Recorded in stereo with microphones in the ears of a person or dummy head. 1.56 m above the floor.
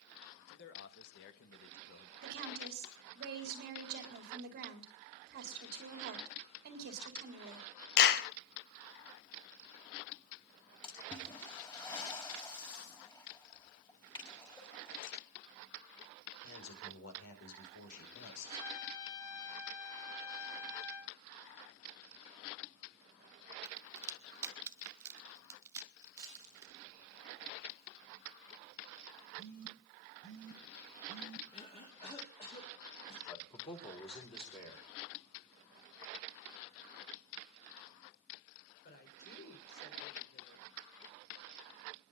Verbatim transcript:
To their office, they are committed to going. The Countess raised Mary gently from the ground, pressed her to her heart, and kissed her tenderly. Depends upon what happens before she rests. But Popopo was in despair.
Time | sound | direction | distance
0.5 | a man speaking | 55° left (ahead or behind) | 1.9 m
2.2 | a woman speaking | 55° right (ahead or behind) | 4 m
8.0 | a clap | 55° left (ahead or behind) | 1.0 m
10.8 | a splash | 20° left (ahead or behind) | 5 m
16.4 | a man speaking | 85° left | 5 m
18.5 | a trumpet | 20° left (ahead or behind) | 2 m
23.6 | a crack | 15° right (ahead or behind) | 0.5 m
26.2 | crushing | 25° right (ahead or behind) | 7.5 m
29.4 | a phone buzzing | 70° left (ahead or behind) | 5.5 m
31.5 | a cough | 30° left (ahead or behind) | 2 m
33.3 | a man speaking | 25° left (ahead or behind) | 4.5 m
38.9 | a woman speaking | 60° left (ahead or behind) | 5 m